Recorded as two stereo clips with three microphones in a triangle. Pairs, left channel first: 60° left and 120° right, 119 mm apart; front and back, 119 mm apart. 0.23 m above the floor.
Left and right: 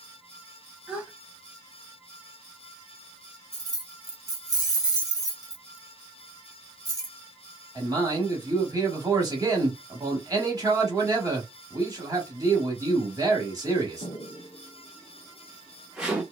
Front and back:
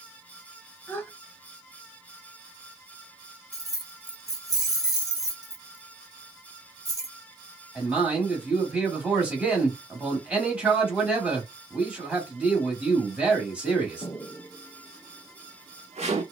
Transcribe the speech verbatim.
And mind, if you appear before us again, upon any charge whatever, we shall have to deal with you very seriously.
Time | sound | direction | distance
0.9 | a gasp | 50° right | 0.8 m
3.5 | keys jangling | 30° left | 0.9 m
7.8 | a man speaking | 110° right | 1.3 m
14.0 | footsteps | 50° left | 0.8 m